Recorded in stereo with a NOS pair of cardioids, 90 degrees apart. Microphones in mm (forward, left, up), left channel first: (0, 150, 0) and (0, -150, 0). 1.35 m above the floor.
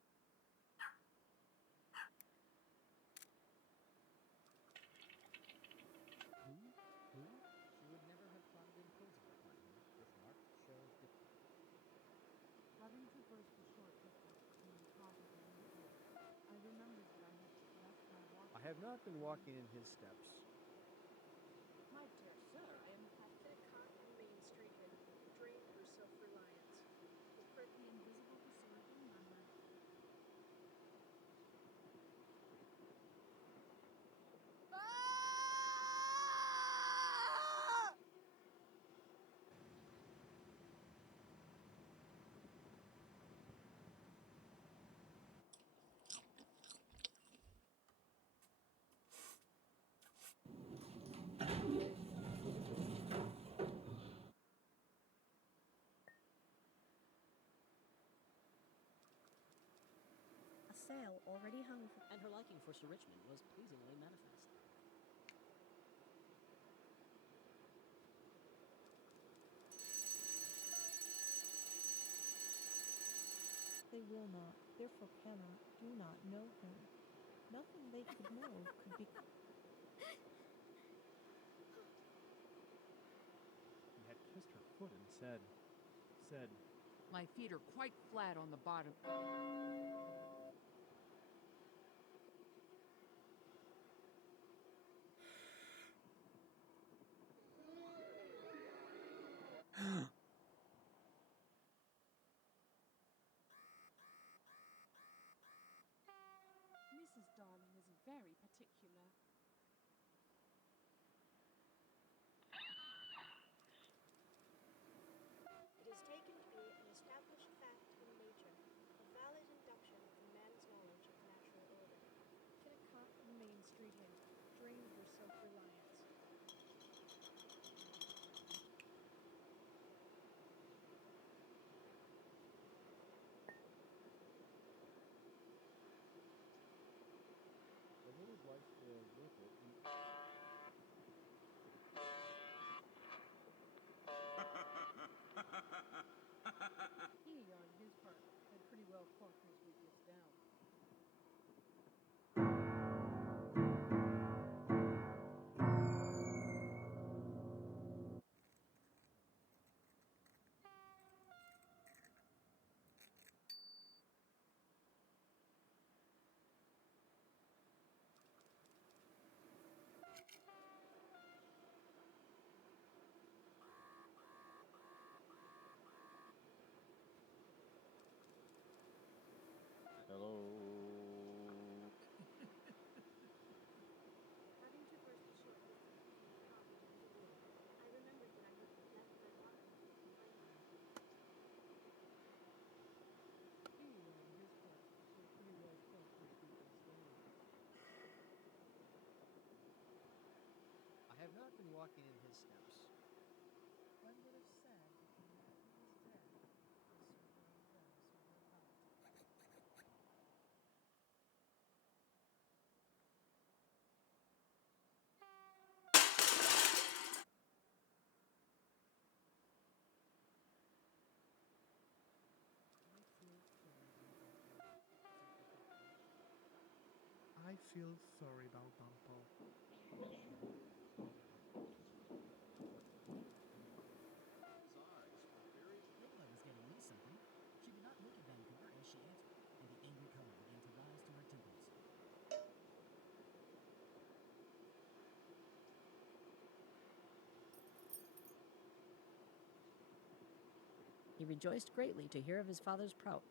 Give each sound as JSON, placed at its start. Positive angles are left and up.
{"t": 0.8, "sound": "a dog barking", "azimuth_deg": 45}
{"t": 2.2, "sound": "a camera shutter", "azimuth_deg": 40}
{"t": 4.8, "sound": "typing on a keyboard", "azimuth_deg": -65}
{"t": 6.4, "sound": "a man speaking", "azimuth_deg": -10}
{"t": 7.7, "sound": "a man speaking", "azimuth_deg": 10}
{"t": 12.8, "sound": "a woman speaking", "azimuth_deg": -10}
{"t": 18.5, "sound": "a man speaking", "azimuth_deg": -10}
{"t": 21.9, "sound": "a woman speaking", "azimuth_deg": -20}
{"t": 23.4, "sound": "a woman speaking", "azimuth_deg": -40}
{"t": 27.8, "sound": "a woman speaking", "azimuth_deg": 60}
{"t": 34.7, "sound": "a shout", "azimuth_deg": -15}
{"t": 39.5, "sound": "a hiss", "azimuth_deg": -5}
{"t": 45.5, "sound": "chewing", "azimuth_deg": -25}
{"t": 47.9, "sound": "a squeak", "azimuth_deg": -70}
{"t": 50.5, "sound": "a sliding door", "azimuth_deg": -20}
{"t": 56.1, "sound": "a clink", "azimuth_deg": 40}
{"t": 60.7, "sound": "a woman speaking", "azimuth_deg": 35}
{"t": 62.1, "sound": "a man speaking", "azimuth_deg": 65}
{"t": 65.3, "sound": "a finger snap", "azimuth_deg": 60}
{"t": 69.7, "sound": "a fire alarm", "azimuth_deg": -65}
{"t": 73.9, "sound": "a woman speaking", "azimuth_deg": 20}
{"t": 78.1, "sound": "a giggle", "azimuth_deg": 70}
{"t": 84.0, "sound": "a man speaking", "azimuth_deg": 0}
{"t": 87.1, "sound": "a woman speaking", "azimuth_deg": 45}
{"t": 89.0, "sound": "a bell", "azimuth_deg": 15}
{"t": 95.2, "sound": "breathing", "azimuth_deg": -35}
{"t": 97.4, "sound": "laughter", "azimuth_deg": -35}
{"t": 99.7, "sound": "a gasp", "azimuth_deg": -15}
{"t": 103.5, "sound": "an alarm", "azimuth_deg": 25}
{"t": 106.9, "sound": "a woman speaking", "azimuth_deg": 0}
{"t": 112.4, "sound": "a scream", "azimuth_deg": 0}
{"t": 115.8, "sound": "a woman speaking", "azimuth_deg": 25}
{"t": 122.6, "sound": "a woman speaking", "azimuth_deg": -25}
{"t": 126.5, "sound": "a rattle", "azimuth_deg": 60}
{"t": 128.8, "sound": "a finger snap", "azimuth_deg": -30}
{"t": 133.5, "sound": "a clink", "azimuth_deg": -25}
{"t": 138.0, "sound": "a man speaking", "azimuth_deg": -30}
{"t": 139.8, "sound": "a buzzer", "azimuth_deg": 20}
{"t": 144.4, "sound": "laughter", "azimuth_deg": 45}
{"t": 147.2, "sound": "a woman speaking", "azimuth_deg": -5}
{"t": 152.4, "sound": "a piano", "azimuth_deg": -10}
{"t": 158.3, "sound": "cutlery clinking", "azimuth_deg": -10}
{"t": 163.5, "sound": "a bicycle bell", "azimuth_deg": 0}
{"t": 170.1, "sound": "a camera shutter", "azimuth_deg": -30}
{"t": 173.6, "sound": "an alarm", "azimuth_deg": -5}
{"t": 180.0, "sound": "singing", "azimuth_deg": 15}
{"t": 182.0, "sound": "a giggle", "azimuth_deg": -30}
{"t": 184.6, "sound": "a woman speaking", "azimuth_deg": -40}
{"t": 191.0, "sound": "chopping", "azimuth_deg": -55}
{"t": 193.8, "sound": "a woman speaking", "azimuth_deg": 25}
{"t": 197.7, "sound": "a squeak", "azimuth_deg": 5}
{"t": 201.1, "sound": "a man speaking", "azimuth_deg": 65}
{"t": 204.0, "sound": "a woman speaking", "azimuth_deg": 30}
{"t": 209.0, "sound": "a zipper", "azimuth_deg": 35}
{"t": 215.9, "sound": "crushing", "azimuth_deg": 60}
{"t": 222.8, "sound": "a man speaking", "azimuth_deg": 25}
{"t": 227.4, "sound": "a man speaking", "azimuth_deg": 40}
{"t": 229.4, "sound": "footsteps", "azimuth_deg": 20}
{"t": 234.6, "sound": "a man speaking", "azimuth_deg": 50}
{"t": 236.0, "sound": "a man speaking", "azimuth_deg": -45}
{"t": 242.3, "sound": "a cowbell", "azimuth_deg": -55}
{"t": 247.5, "sound": "keys jangling", "azimuth_deg": -25}
{"t": 251.2, "sound": "a man speaking", "azimuth_deg": 45}